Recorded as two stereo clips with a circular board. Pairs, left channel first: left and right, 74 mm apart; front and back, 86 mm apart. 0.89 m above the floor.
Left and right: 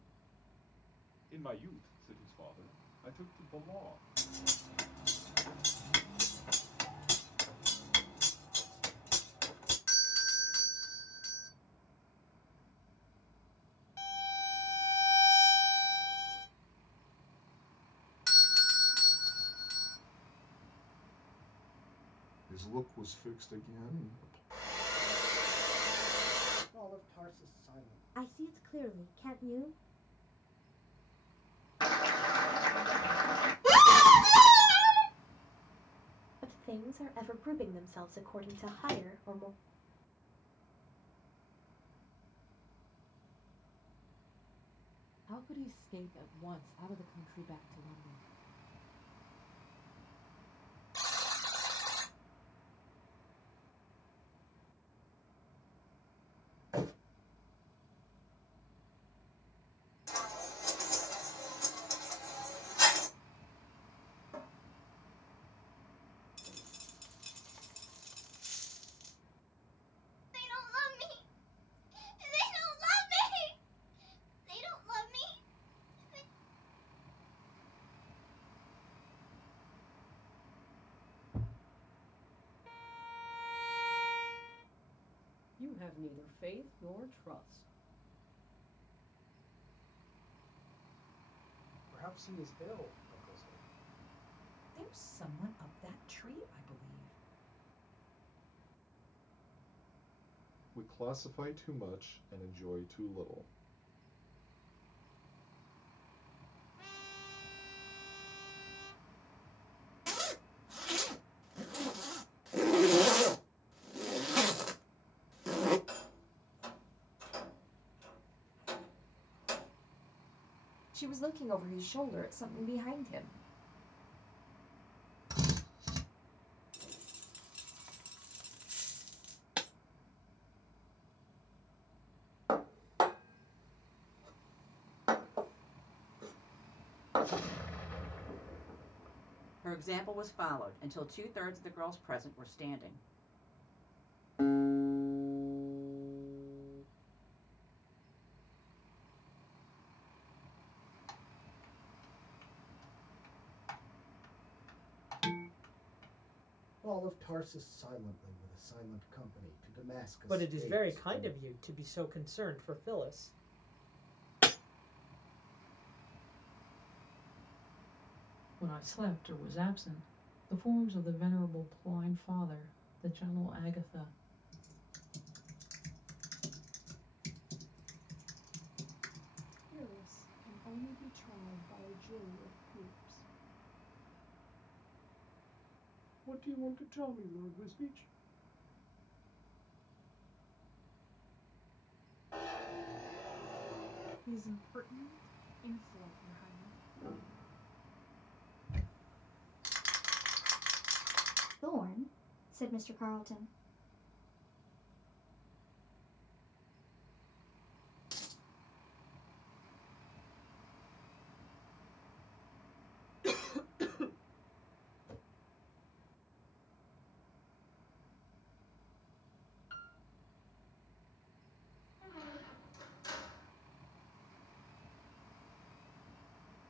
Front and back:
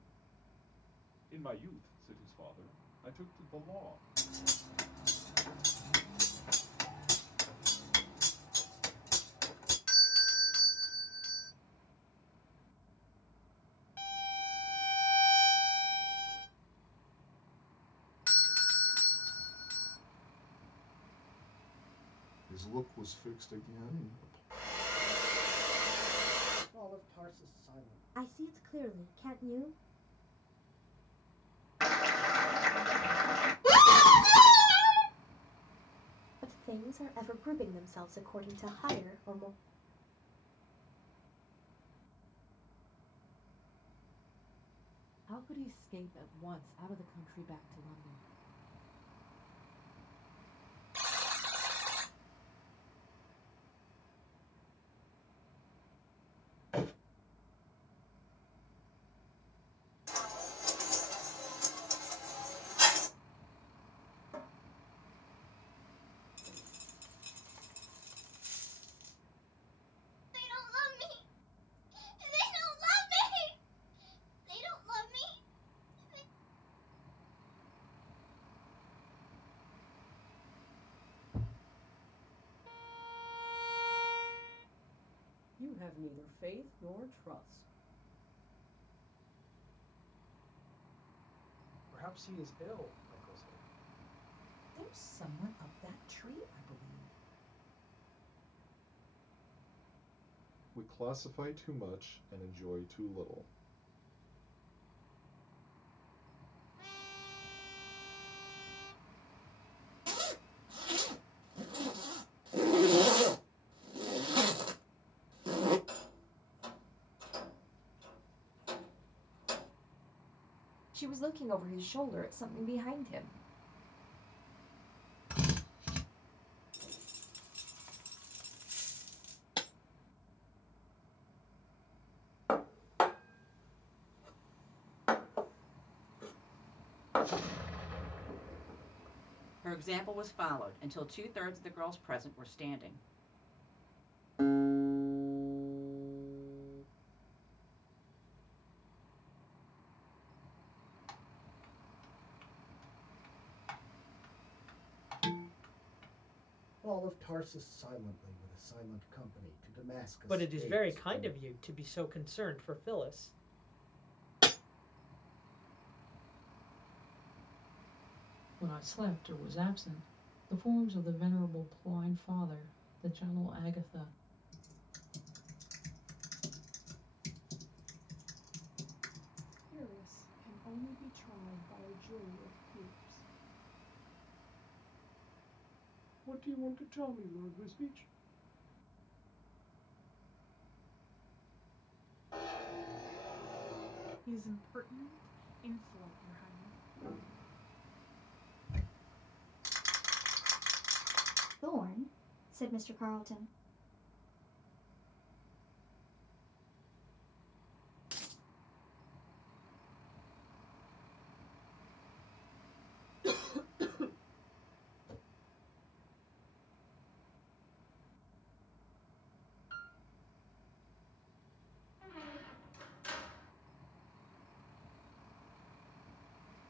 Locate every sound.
1.3 s a man speaking: 155° right, 0.7 m; by 4.0 s 125° left, 1.8 m
4.2 s scissors: 40° left, 1.0 m
9.9 s a doorbell: 70° left, 0.9 m
14.0 s a violin: 60° left, 0.6 m
18.3 s a doorbell: 20° left, 0.7 m
22.5 s a man speaking: 30° left, 0.9 m
24.5 s a hair dryer: 125° left, 1.8 m
26.7 s a man speaking: 165° left, 1.0 m
28.1 s a woman speaking: 140° left, 0.7 m
31.8 s a clap: 95° left, 1.0 m
33.6 s a scream: 10° left, 0.7 m
36.4 s a woman speaking: 145° right, 0.7 m
38.5 s a drawer: 150° right, 0.9 m
45.3 s a woman speaking: 65° left, 0.5 m
50.9 s a buzzer: 115° left, 0.7 m
56.7 s a thud: 85° right, 0.9 m
60.1 s scissors: 130° left, 1.4 m
64.3 s a cupboard door: 130° right, 0.7 m
66.4 s a dropped coin: 170° left, 0.6 m
70.3 s crying: 170° left, 1.2 m
81.3 s a thud: 155° right, 0.7 m
82.7 s a violin: 175° left, 0.9 m
85.6 s a woman speaking: 150° left, 0.6 m
91.9 s a man speaking: 90° left, 1.1 m
94.8 s a woman speaking: 170° right, 1.1 m
100.8 s a man speaking: 135° left, 1.0 m
106.8 s a trumpet: 175° left, 1.5 m
110.1 s a zipper: 175° right, 0.5 m
115.9 s a rattle: 170° left, 1.2 m
120.9 s a woman speaking: 120° left, 0.9 m
125.3 s a drill: 110° right, 0.7 m
126.7 s a dropped coin: 140° right, 0.6 m
129.6 s breaking glass: 15° right, 0.5 m
132.5 s dishes clattering: 75° right, 0.6 m
137.2 s an explosion: 130° left, 0.7 m
139.6 s a woman speaking: 85° left, 0.9 m
144.4 s a guitar: 140° left, 1.0 m
151.1 s typing on a keyboard: 105° left, 1.0 m
155.2 s dishes clattering: 175° right, 0.8 m
156.8 s a man speaking: 120° left, 1.7 m
160.3 s a woman speaking: 75° right, 0.7 m
164.4 s breaking glass: 155° left, 0.9 m
168.6 s a woman speaking: 155° left, 1.5 m
174.5 s typing on a keyboard: 45° left, 1.1 m
179.7 s a woman speaking: 50° left, 0.8 m
186.3 s a man speaking: 70° left, 0.9 m
192.3 s a zipper: 35° left, 0.9 m
194.3 s a woman speaking: 80° left, 0.6 m
196.9 s a piano: 120° left, 1.4 m
198.7 s ticking: 145° right, 0.9 m
201.6 s a woman speaking: 140° left, 0.8 m
208.1 s a dropped coin: 105° left, 0.6 m
213.2 s a cough: 175° left, 0.7 m
215.1 s a whoosh: 25° left, 0.7 m
219.7 s a piano: 40° left, 1.1 m
222.0 s a squeak: 70° left, 0.6 m